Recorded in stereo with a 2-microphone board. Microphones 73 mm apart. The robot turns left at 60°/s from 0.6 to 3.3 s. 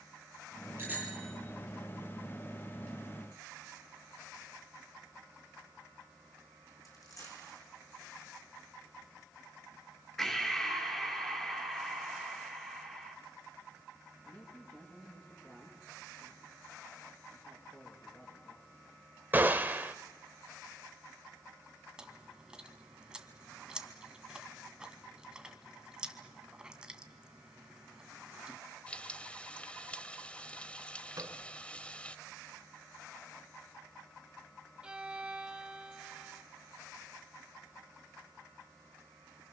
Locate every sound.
0.8 s a bicycle bell: 150° right, 6 m; by 1.4 s 175° left, 6 m
6.8 s a dropped coin: 50° left (ahead or behind), 6.5 m
10.2 s breathing: 5° left (ahead or behind), 3 m
14.2 s a man speaking: 25° left (ahead or behind), 9.5 m
19.3 s a gunshot: 25° right (ahead or behind), 1.2 m
22.0 s chewing: 10° right (ahead or behind), 1.6 m
28.9 s frying: 15° left (ahead or behind), 0.7 m
31.2 s a microwave: 55° right (ahead or behind), 3 m
34.8 s a violin: 15° right (ahead or behind), 0.8 m